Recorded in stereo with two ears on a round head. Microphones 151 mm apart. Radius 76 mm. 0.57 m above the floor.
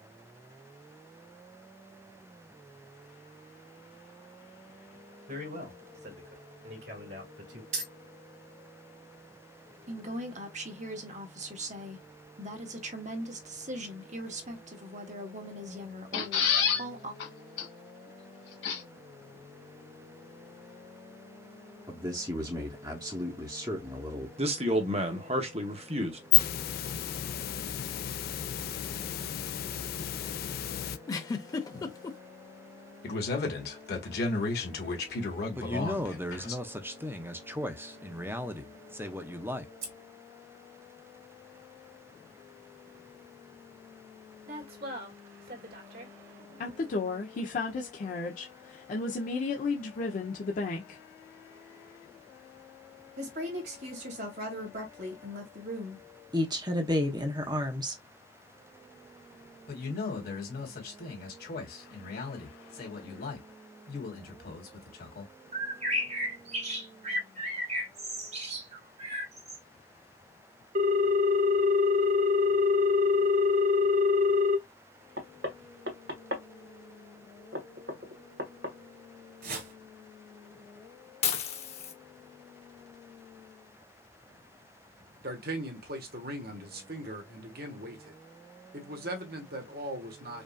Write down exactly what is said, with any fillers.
Very well, said the cook, and he counted out the two. In going up, she hears an officer say, "That is a tremendous decision, irrespective of whether a woman is young or old. All up." Of this he was made absolutely certain a little. This the old man harshly refused. It was evident that the generation to which Peter Rugg belonged... But you know there is no such thing as choice in reality. Say what you like. That's well, said the doctor. At the door, he found his carriage and was immediately driven to the bank. Miss Brayton excused herself rather abruptly and left the room. Each had a babe in her arms. But you know there is no such thing as choice in reality. Say what you like, you will interpose with a chuckle. D'Artagnan placed the ring on his finger and again waited. It was evident that all was not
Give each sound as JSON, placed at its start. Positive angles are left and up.
{"t": 5.3, "sound": "a man speaking", "side_deg": -55, "distance_m": 1.8}
{"t": 7.7, "sound": "keys jangling", "side_deg": -45, "distance_m": 1.8}
{"t": 9.9, "sound": "a woman speaking", "side_deg": -45, "distance_m": 1.0}
{"t": 16.1, "sound": "a squeak", "side_deg": 85, "distance_m": 1.6}
{"t": 21.9, "sound": "a man speaking", "side_deg": -25, "distance_m": 0.9}
{"t": 24.4, "sound": "a man speaking", "side_deg": -35, "distance_m": 0.9}
{"t": 26.3, "sound": "a hiss", "side_deg": 60, "distance_m": 0.5}
{"t": 31.1, "sound": "a giggle", "side_deg": 20, "distance_m": 0.6}
{"t": 33.0, "sound": "a man speaking", "side_deg": 65, "distance_m": 1.7}
{"t": 35.5, "sound": "a man speaking", "side_deg": -15, "distance_m": 0.6}
{"t": 39.8, "sound": "scissors", "side_deg": -55, "distance_m": 1.9}
{"t": 44.5, "sound": "a woman speaking", "side_deg": -60, "distance_m": 2.0}
{"t": 46.6, "sound": "a woman speaking", "side_deg": 50, "distance_m": 0.8}
{"t": 53.2, "sound": "a woman speaking", "side_deg": -60, "distance_m": 1.8}
{"t": 56.3, "sound": "a woman speaking", "side_deg": -25, "distance_m": 0.7}
{"t": 59.7, "sound": "a man speaking", "side_deg": 55, "distance_m": 2.5}
{"t": 65.5, "sound": "a bird", "side_deg": -40, "distance_m": 1.7}
{"t": 70.8, "sound": "a ringtone", "side_deg": -45, "distance_m": 0.6}
{"t": 75.2, "sound": "knocking", "side_deg": -65, "distance_m": 1.6}
{"t": 79.4, "sound": "a whoosh", "side_deg": -60, "distance_m": 1.5}
{"t": 81.2, "sound": "dishes clattering", "side_deg": 40, "distance_m": 1.1}
{"t": 85.2, "sound": "a man speaking", "side_deg": -60, "distance_m": 1.3}